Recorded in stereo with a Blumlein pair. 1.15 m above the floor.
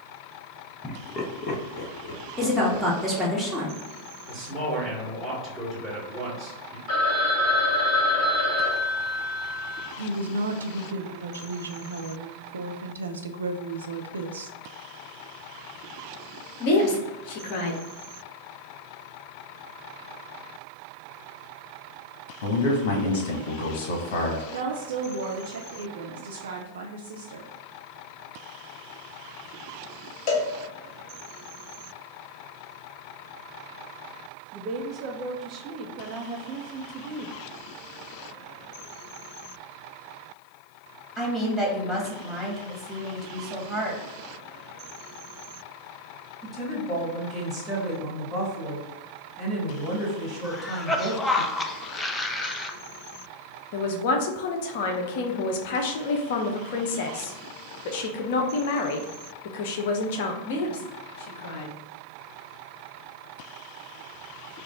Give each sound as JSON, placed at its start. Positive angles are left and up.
{"t": 0.8, "sound": "laughter", "azimuth_deg": 15, "distance_m": 1.1}
{"t": 2.4, "sound": "a woman speaking", "azimuth_deg": 5, "distance_m": 1.6}
{"t": 4.3, "sound": "a man speaking", "azimuth_deg": 0, "distance_m": 1.8}
{"t": 6.9, "sound": "a phone ringing", "azimuth_deg": 40, "distance_m": 1.6}
{"t": 10.0, "sound": "a woman speaking", "azimuth_deg": -70, "distance_m": 0.5}
{"t": 16.6, "sound": "a woman speaking", "azimuth_deg": 45, "distance_m": 1.2}
{"t": 22.4, "sound": "a man speaking", "azimuth_deg": 50, "distance_m": 1.8}
{"t": 24.5, "sound": "a woman speaking", "azimuth_deg": -65, "distance_m": 0.6}
{"t": 30.3, "sound": "a cowbell", "azimuth_deg": 35, "distance_m": 0.9}
{"t": 34.5, "sound": "a woman speaking", "azimuth_deg": -35, "distance_m": 1.0}
{"t": 41.2, "sound": "a woman speaking", "azimuth_deg": -5, "distance_m": 2.0}
{"t": 46.4, "sound": "a woman speaking", "azimuth_deg": -10, "distance_m": 2.0}
{"t": 50.4, "sound": "a cough", "azimuth_deg": 10, "distance_m": 0.7}
{"t": 53.7, "sound": "a man speaking", "azimuth_deg": 50, "distance_m": 0.7}
{"t": 60.4, "sound": "a woman speaking", "azimuth_deg": 50, "distance_m": 1.3}